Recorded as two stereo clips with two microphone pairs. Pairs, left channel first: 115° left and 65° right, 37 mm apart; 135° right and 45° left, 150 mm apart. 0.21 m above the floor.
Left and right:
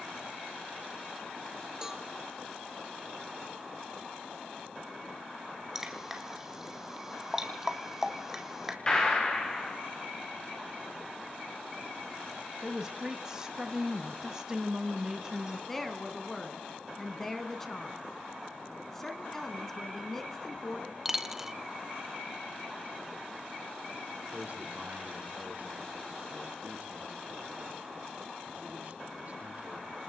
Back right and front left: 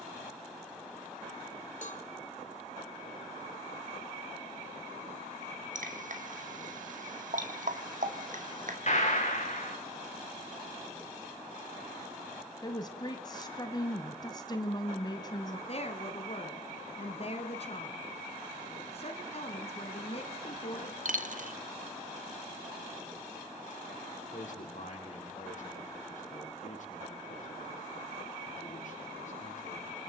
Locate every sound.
1.8 s a cowbell: 135° right, 1.7 m
5.8 s dripping: 15° left, 1.7 m
8.9 s a gunshot: 175° right, 4.5 m
12.6 s a woman speaking: 115° right, 1.1 m
15.7 s a woman speaking: 165° right, 1.8 m
21.1 s a dropped coin: 20° left, 0.9 m
24.3 s a man speaking: 105° right, 5.5 m